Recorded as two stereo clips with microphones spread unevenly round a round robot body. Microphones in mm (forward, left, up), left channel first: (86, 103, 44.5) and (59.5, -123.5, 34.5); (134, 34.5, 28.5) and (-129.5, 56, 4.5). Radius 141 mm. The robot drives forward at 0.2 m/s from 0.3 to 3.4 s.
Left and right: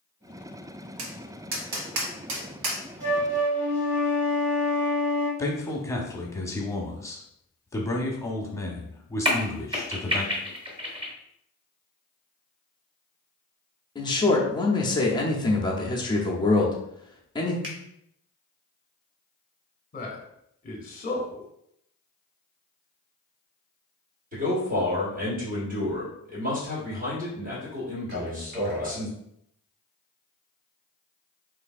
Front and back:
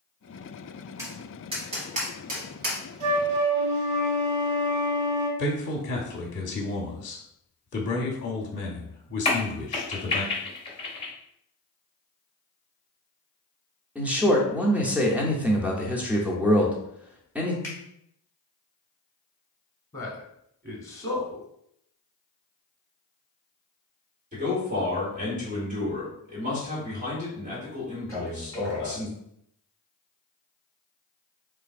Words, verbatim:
Faithful Catholic as he was, the brave old man was English to the back. In short, one may say anything about the history of the world. Any... That is so. To go far and to endure, it must have behind it an ethical impulse.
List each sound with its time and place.
1.0 s tapping: 105° right, 0.7 m; by 2.8 s 125° right, 0.9 m
3.0 s a flute: 175° right, 1.2 m
5.4 s a man speaking: 10° left, 0.8 m
9.2 s a crack: 65° right, 0.9 m
13.9 s a man speaking: 120° left, 0.7 m
17.6 s a finger snap: 90° right, 1.2 m
19.9 s a man speaking: 75° left, 1.1 m
24.3 s a man speaking: 135° right, 2.0 m
28.1 s a man speaking: 85° right, 1.7 m